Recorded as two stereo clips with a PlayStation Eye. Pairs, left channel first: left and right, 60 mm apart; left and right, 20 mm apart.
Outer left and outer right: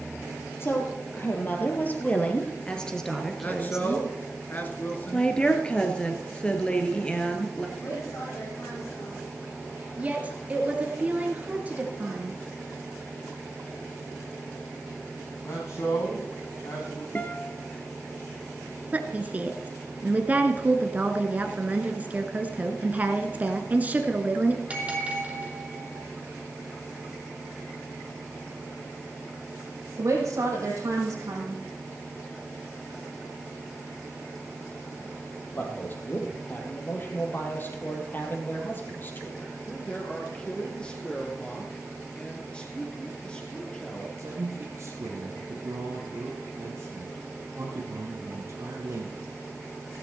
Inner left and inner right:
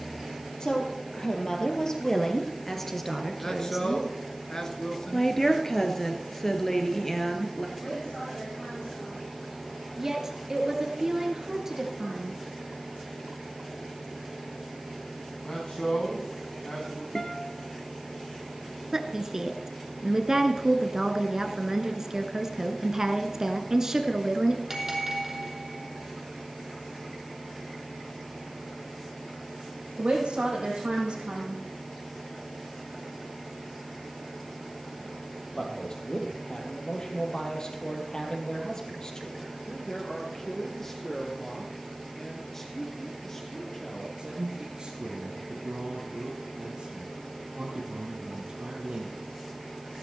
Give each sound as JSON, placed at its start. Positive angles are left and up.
{"t": 0.6, "sound": "a woman speaking", "side_deg": 45, "distance_m": 3.0}
{"t": 3.4, "sound": "a man speaking", "side_deg": 30, "distance_m": 2.0}
{"t": 5.1, "sound": "a woman speaking", "side_deg": 20, "distance_m": 1.7}
{"t": 7.8, "sound": "a woman speaking", "side_deg": 75, "distance_m": 6.0}
{"t": 10.0, "sound": "a woman speaking", "side_deg": -25, "distance_m": 2.0}
{"t": 15.4, "sound": "a man speaking", "side_deg": 80, "distance_m": 7.0}
{"t": 17.1, "sound": "a guitar", "side_deg": 30, "distance_m": 0.9}
{"t": 18.9, "sound": "a woman speaking", "side_deg": -25, "distance_m": 1.3}
{"t": 24.7, "sound": "a bell", "side_deg": -20, "distance_m": 3.5}
{"t": 30.0, "sound": "a woman speaking", "side_deg": -65, "distance_m": 6.0}
{"t": 35.5, "sound": "a man speaking", "side_deg": 35, "distance_m": 3.0}
{"t": 39.7, "sound": "a man speaking", "side_deg": 15, "distance_m": 2.5}
{"t": 44.2, "sound": "a man speaking", "side_deg": -50, "distance_m": 3.0}